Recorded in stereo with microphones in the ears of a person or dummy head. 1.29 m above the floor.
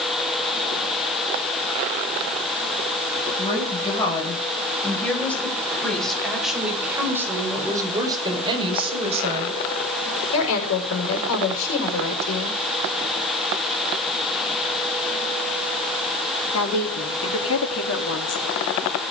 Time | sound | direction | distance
3.4 | a woman speaking | 20° left (ahead or behind) | 6 m
10.3 | a woman speaking | 80° left | 5.5 m
16.5 | a woman speaking | 80° left | 3.5 m